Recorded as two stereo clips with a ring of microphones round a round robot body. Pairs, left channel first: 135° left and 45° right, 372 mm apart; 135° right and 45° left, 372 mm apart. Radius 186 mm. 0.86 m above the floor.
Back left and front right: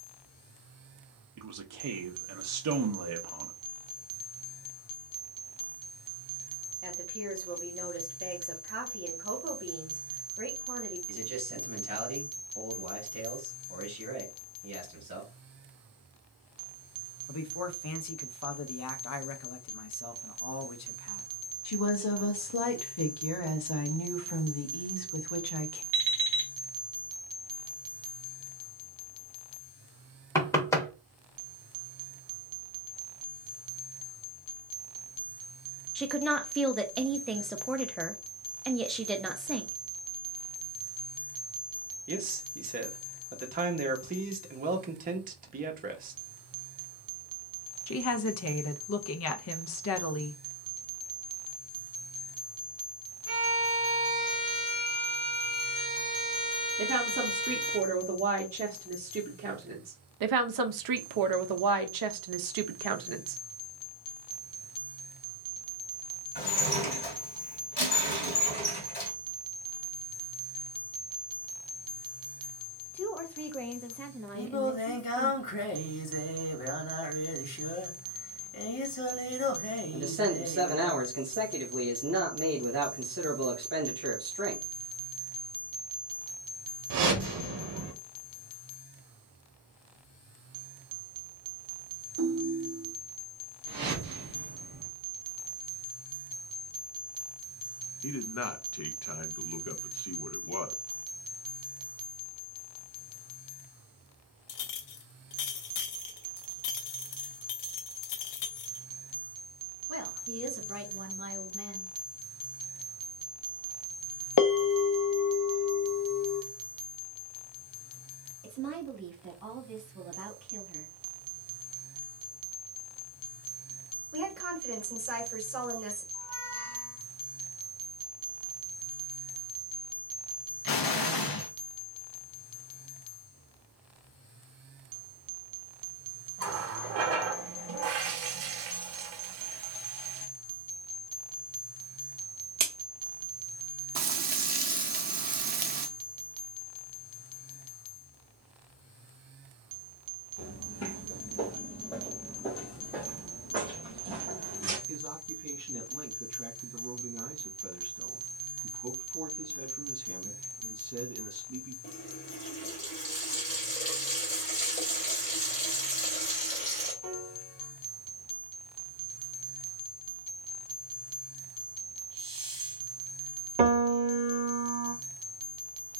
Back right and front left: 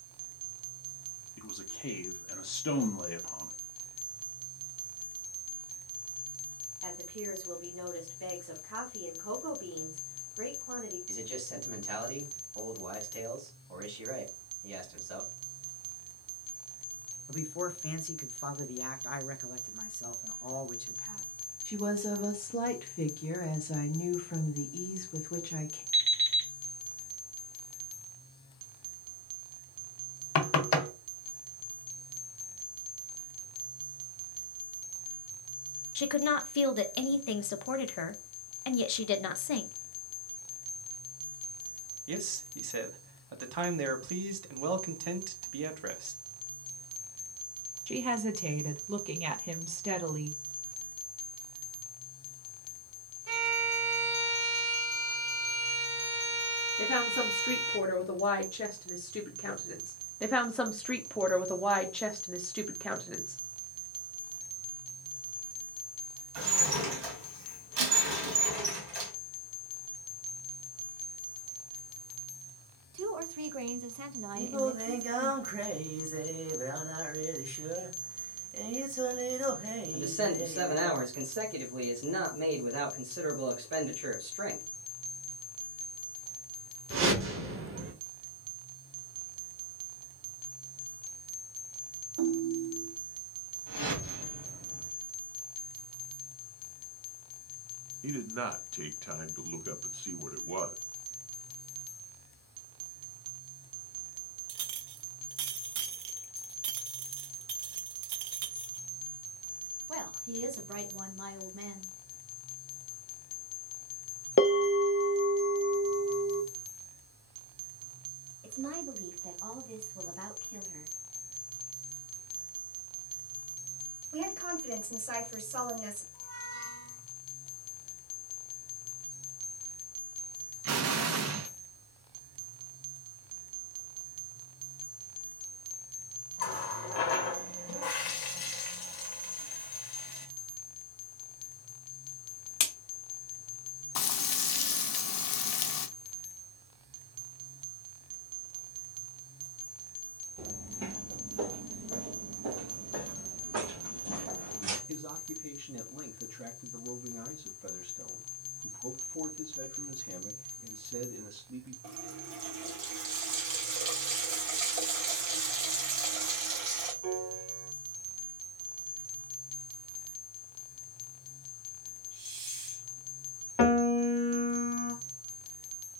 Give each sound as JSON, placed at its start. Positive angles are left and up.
{"t": 1.4, "sound": "a man speaking", "azimuth_deg": -85, "distance_m": 0.6}
{"t": 6.8, "sound": "a woman speaking", "azimuth_deg": 20, "distance_m": 1.4}
{"t": 11.1, "sound": "a man speaking", "azimuth_deg": 25, "distance_m": 2.5}
{"t": 17.3, "sound": "a man speaking", "azimuth_deg": 170, "distance_m": 0.6}
{"t": 21.6, "sound": "a woman speaking", "azimuth_deg": 160, "distance_m": 0.7}
{"t": 25.9, "sound": "an alarm clock", "azimuth_deg": 15, "distance_m": 1.5}
{"t": 30.4, "sound": "knocking", "azimuth_deg": -145, "distance_m": 0.8}
{"t": 36.0, "sound": "a woman speaking", "azimuth_deg": -135, "distance_m": 0.5}
{"t": 42.1, "sound": "a man speaking", "azimuth_deg": 20, "distance_m": 0.9}
{"t": 47.9, "sound": "a woman speaking", "azimuth_deg": 110, "distance_m": 0.5}
{"t": 53.3, "sound": "a violin", "azimuth_deg": 65, "distance_m": 2.0}
{"t": 56.8, "sound": "a woman speaking", "azimuth_deg": -90, "distance_m": 0.9}
{"t": 60.2, "sound": "a woman speaking", "azimuth_deg": -50, "distance_m": 0.6}
{"t": 66.3, "sound": "dishes clattering", "azimuth_deg": 70, "distance_m": 2.5}
{"t": 72.9, "sound": "a woman speaking", "azimuth_deg": 50, "distance_m": 0.6}
{"t": 74.3, "sound": "singing", "azimuth_deg": 110, "distance_m": 1.4}
{"t": 79.9, "sound": "a man speaking", "azimuth_deg": 10, "distance_m": 1.4}
{"t": 86.9, "sound": "a whoosh", "azimuth_deg": -10, "distance_m": 0.9}
{"t": 92.2, "sound": "a ringtone", "azimuth_deg": 15, "distance_m": 1.0}
{"t": 93.7, "sound": "a whoosh", "azimuth_deg": 15, "distance_m": 1.7}
{"t": 98.0, "sound": "a man speaking", "azimuth_deg": 90, "distance_m": 0.5}
{"t": 104.5, "sound": "a clink", "azimuth_deg": 90, "distance_m": 0.5}
{"t": 109.9, "sound": "a woman speaking", "azimuth_deg": 85, "distance_m": 1.4}
{"t": 114.4, "sound": "a bell", "azimuth_deg": 170, "distance_m": 0.5}
{"t": 118.4, "sound": "a woman speaking", "azimuth_deg": 20, "distance_m": 2.5}
{"t": 124.1, "sound": "a woman speaking", "azimuth_deg": 45, "distance_m": 2.0}
{"t": 126.1, "sound": "a squeak", "azimuth_deg": 35, "distance_m": 2.0}
{"t": 130.7, "sound": "an explosion", "azimuth_deg": 100, "distance_m": 0.6}
{"t": 136.4, "sound": "a running tap", "azimuth_deg": -100, "distance_m": 0.8}
{"t": 142.6, "sound": "a crack", "azimuth_deg": -110, "distance_m": 0.7}
{"t": 143.9, "sound": "frying", "azimuth_deg": -110, "distance_m": 0.6}
{"t": 150.4, "sound": "footsteps", "azimuth_deg": 105, "distance_m": 1.2}
{"t": 154.9, "sound": "a man speaking", "azimuth_deg": -5, "distance_m": 1.4}
{"t": 161.8, "sound": "a running tap", "azimuth_deg": 65, "distance_m": 1.9}
{"t": 167.0, "sound": "a piano", "azimuth_deg": 90, "distance_m": 1.3}
{"t": 172.1, "sound": "a hiss", "azimuth_deg": 30, "distance_m": 2.5}
{"t": 173.6, "sound": "a piano", "azimuth_deg": -120, "distance_m": 0.9}